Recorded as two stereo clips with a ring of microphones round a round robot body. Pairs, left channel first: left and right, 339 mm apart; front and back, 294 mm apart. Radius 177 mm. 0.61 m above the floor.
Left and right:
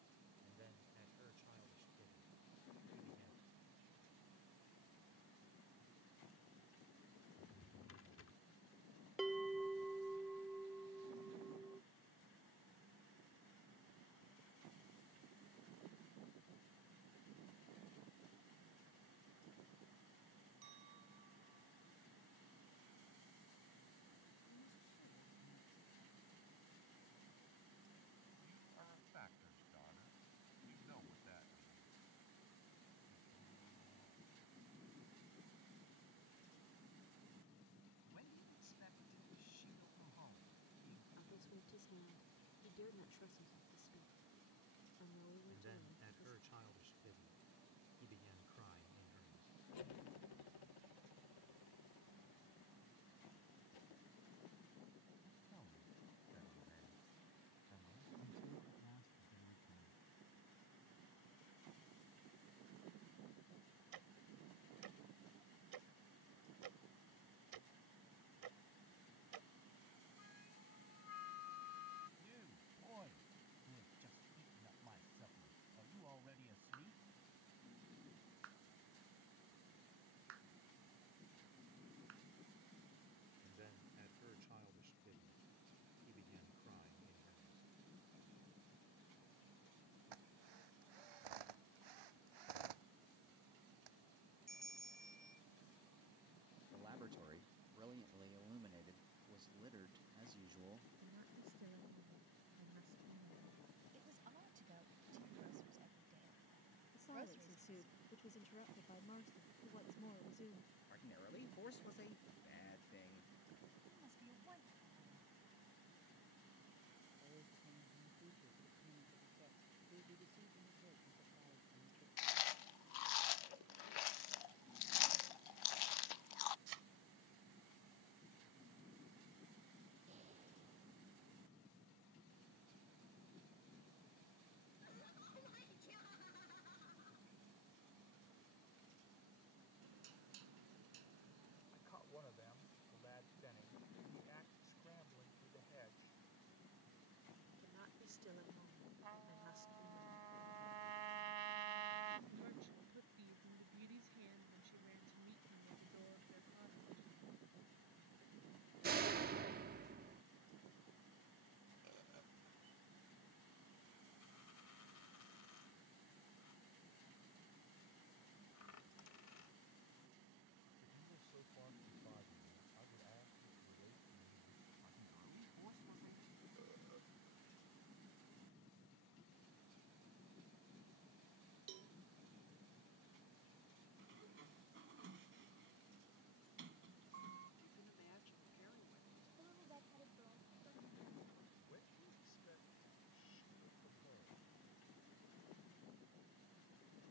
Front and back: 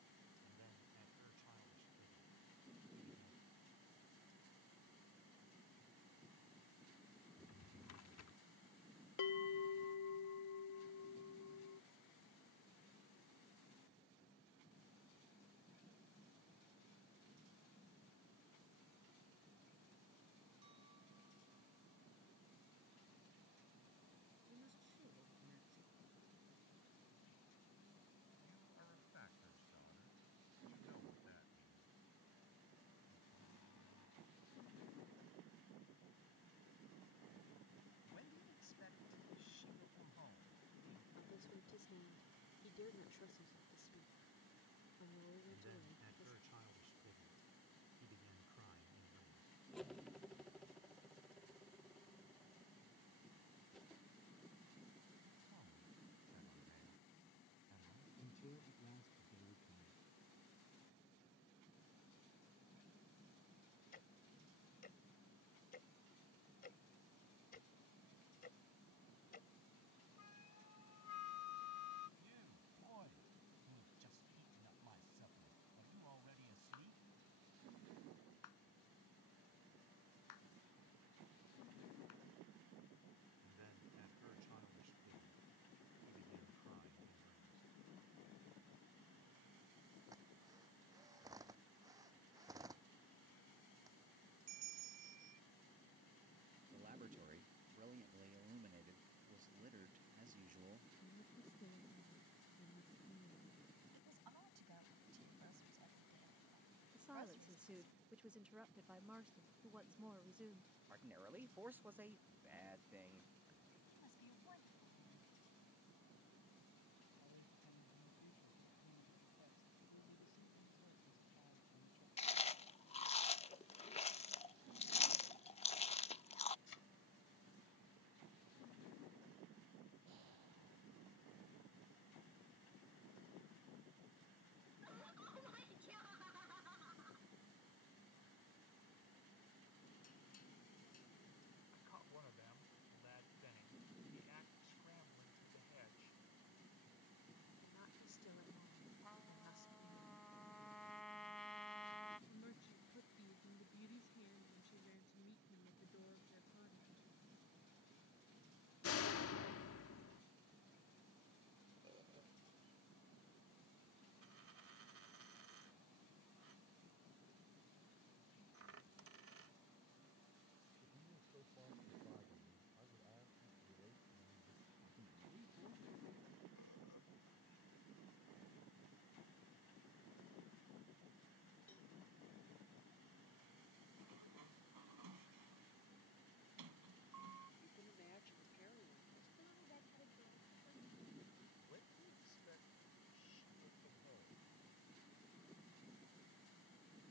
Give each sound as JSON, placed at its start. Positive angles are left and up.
{"t": 0.4, "sound": "a man speaking", "azimuth_deg": -150}
{"t": 7.4, "sound": "a drawer", "azimuth_deg": 35}
{"t": 9.2, "sound": "a bell", "azimuth_deg": 0}
{"t": 20.6, "sound": "a clink", "azimuth_deg": -105}
{"t": 24.5, "sound": "a woman speaking", "azimuth_deg": 130}
{"t": 28.4, "sound": "a man speaking", "azimuth_deg": -55}
{"t": 33.3, "sound": "an alarm", "azimuth_deg": 20}
{"t": 38.1, "sound": "a man speaking", "azimuth_deg": 45}
{"t": 41.2, "sound": "a woman speaking", "azimuth_deg": 40}
{"t": 45.5, "sound": "a man speaking", "azimuth_deg": -135}
{"t": 49.7, "sound": "cutlery clinking", "azimuth_deg": 90}
{"t": 55.2, "sound": "a man speaking", "azimuth_deg": 175}
{"t": 58.2, "sound": "a man speaking", "azimuth_deg": 65}
{"t": 63.9, "sound": "ticking", "azimuth_deg": -65}
{"t": 70.2, "sound": "a flute", "azimuth_deg": 40}
{"t": 72.2, "sound": "a man speaking", "azimuth_deg": -175}
{"t": 76.7, "sound": "a clap", "azimuth_deg": -35}
{"t": 83.4, "sound": "a man speaking", "azimuth_deg": -150}
{"t": 90.1, "sound": "a drill", "azimuth_deg": -100}
{"t": 94.5, "sound": "a bell", "azimuth_deg": 180}
{"t": 96.7, "sound": "a man speaking", "azimuth_deg": -155}
{"t": 101.0, "sound": "a woman speaking", "azimuth_deg": -70}
{"t": 103.9, "sound": "a woman speaking", "azimuth_deg": -160}
{"t": 106.9, "sound": "a woman speaking", "azimuth_deg": 100}
{"t": 110.9, "sound": "a man speaking", "azimuth_deg": 100}
{"t": 113.9, "sound": "a woman speaking", "azimuth_deg": -10}
{"t": 117.2, "sound": "a man speaking", "azimuth_deg": -15}
{"t": 122.2, "sound": "chewing", "azimuth_deg": 70}
{"t": 126.7, "sound": "a thud", "azimuth_deg": -60}
{"t": 130.1, "sound": "a door slam", "azimuth_deg": -160}
{"t": 134.8, "sound": "laughter", "azimuth_deg": 100}
{"t": 139.8, "sound": "knocking", "azimuth_deg": -70}
{"t": 141.7, "sound": "a man speaking", "azimuth_deg": 10}
{"t": 147.6, "sound": "a woman speaking", "azimuth_deg": -40}
{"t": 149.0, "sound": "a trumpet", "azimuth_deg": -90}
{"t": 152.3, "sound": "a woman speaking", "azimuth_deg": -60}
{"t": 158.8, "sound": "a door slam", "azimuth_deg": -30}
{"t": 161.8, "sound": "a bird", "azimuth_deg": -105}
{"t": 164.2, "sound": "a dropped coin", "azimuth_deg": 135}
{"t": 170.8, "sound": "a man speaking", "azimuth_deg": -95}
{"t": 174.8, "sound": "a man speaking", "azimuth_deg": -110}
{"t": 176.6, "sound": "a bird", "azimuth_deg": -40}
{"t": 181.7, "sound": "a cowbell", "azimuth_deg": -85}
{"t": 184.0, "sound": "a sliding door", "azimuth_deg": -150}
{"t": 187.6, "sound": "a woman speaking", "azimuth_deg": 55}
{"t": 189.4, "sound": "a woman speaking", "azimuth_deg": -20}
{"t": 191.6, "sound": "a man speaking", "azimuth_deg": 40}